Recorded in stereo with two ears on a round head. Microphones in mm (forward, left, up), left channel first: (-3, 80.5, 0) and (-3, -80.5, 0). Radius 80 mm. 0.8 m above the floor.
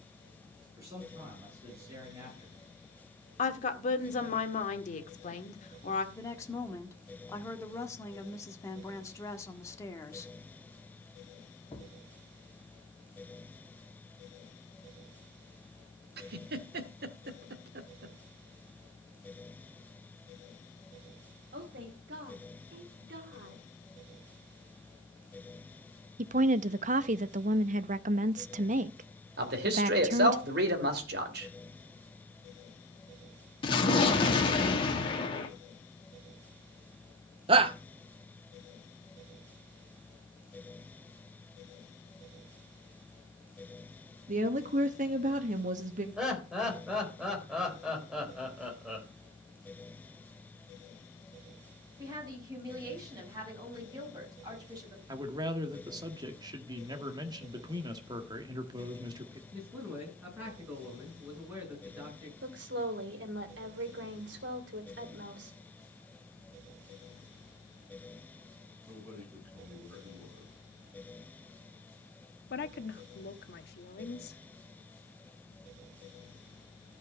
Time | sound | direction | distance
0.8 | a man speaking | 20° right (ahead or behind) | 8.5 m
3.4 | a woman speaking | 40° left (ahead or behind) | 1.7 m
6.2 | a woman speaking | 15° left (ahead or behind) | 1.7 m
11.7 | a thud | 20° left (ahead or behind) | 2 m
16.2 | a giggle | 60° right (ahead or behind) | 1.1 m
21.5 | a woman speaking | 55° right (ahead or behind) | 2.5 m
26.2 | a woman speaking | 45° right (ahead or behind) | 0.6 m
29.4 | a man speaking | 60° right (ahead or behind) | 3 m
33.6 | an explosion | 30° left (ahead or behind) | 1.9 m
37.5 | a shout | 30° right (ahead or behind) | 0.6 m
44.3 | a woman speaking | 45° right (ahead or behind) | 1.2 m
46.2 | laughter | 5° right (ahead or behind) | 4 m
52.0 | a woman speaking | 20° right (ahead or behind) | 6 m
55.1 | a man speaking | 25° right (ahead or behind) | 1.8 m
59.5 | a man speaking | 10° right (ahead or behind) | 8.5 m
62.4 | a woman speaking | 70° right (ahead or behind) | 2.5 m
68.9 | a man speaking | centre (ahead or behind) | 8 m
72.5 | a woman speaking | 60° left (ahead or behind) | 1.3 m